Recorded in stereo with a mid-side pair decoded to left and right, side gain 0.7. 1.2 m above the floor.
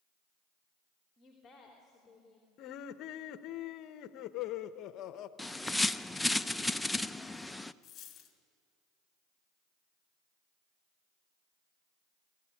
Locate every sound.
1.2 s a woman speaking: 25° left, 3 m; by 2.5 s 10° left, 4 m
2.6 s laughter: 55° left, 0.9 m
5.4 s a bird: 5° left, 0.5 m
7.8 s a dropped coin: 35° left, 2.5 m